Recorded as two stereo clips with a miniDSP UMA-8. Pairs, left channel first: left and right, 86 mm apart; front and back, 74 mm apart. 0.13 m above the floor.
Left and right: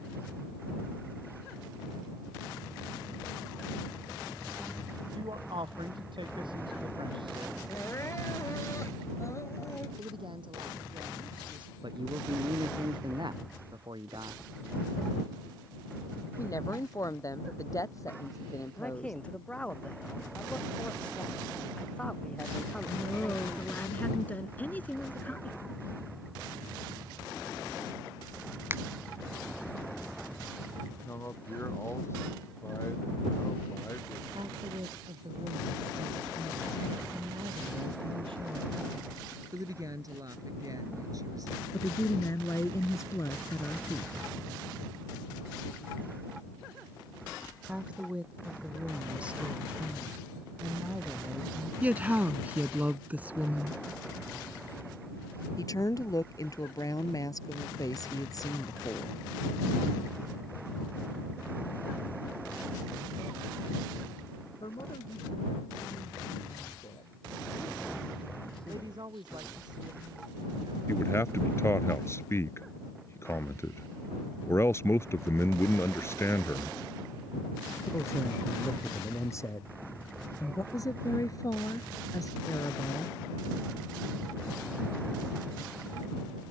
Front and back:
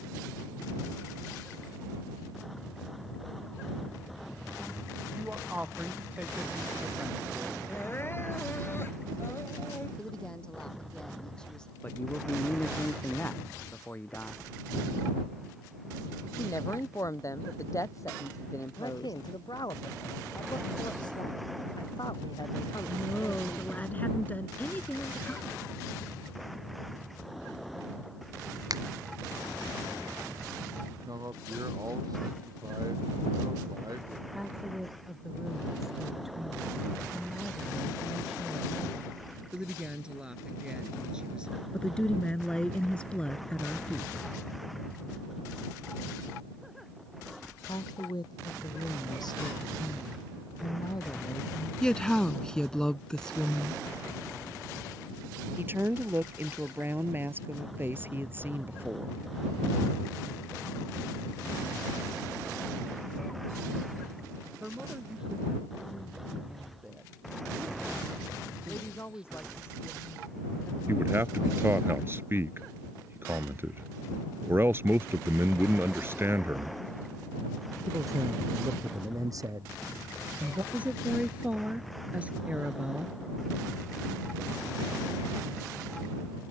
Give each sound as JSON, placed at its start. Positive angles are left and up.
{"t": 5.1, "sound": "a man speaking", "azimuth_deg": -110}
{"t": 7.7, "sound": "crying", "azimuth_deg": 45}
{"t": 10.0, "sound": "a woman speaking", "azimuth_deg": -80}
{"t": 11.8, "sound": "a man speaking", "azimuth_deg": -65}
{"t": 16.4, "sound": "a woman speaking", "azimuth_deg": 40}
{"t": 18.8, "sound": "a man speaking", "azimuth_deg": 15}
{"t": 22.9, "sound": "a woman speaking", "azimuth_deg": 40}
{"t": 28.7, "sound": "a finger snap", "azimuth_deg": -155}
{"t": 30.9, "sound": "a man speaking", "azimuth_deg": 150}
{"t": 34.3, "sound": "a woman speaking", "azimuth_deg": -95}
{"t": 39.5, "sound": "a woman speaking", "azimuth_deg": -105}
{"t": 41.7, "sound": "a woman speaking", "azimuth_deg": 70}
{"t": 47.7, "sound": "a woman speaking", "azimuth_deg": -15}
{"t": 51.8, "sound": "a woman speaking", "azimuth_deg": -60}
{"t": 55.6, "sound": "a woman speaking", "azimuth_deg": 125}
{"t": 64.6, "sound": "a man speaking", "azimuth_deg": 100}
{"t": 68.7, "sound": "a woman speaking", "azimuth_deg": -55}
{"t": 70.9, "sound": "a man speaking", "azimuth_deg": 135}
{"t": 77.9, "sound": "a man speaking", "azimuth_deg": 145}
{"t": 80.7, "sound": "a woman speaking", "azimuth_deg": 115}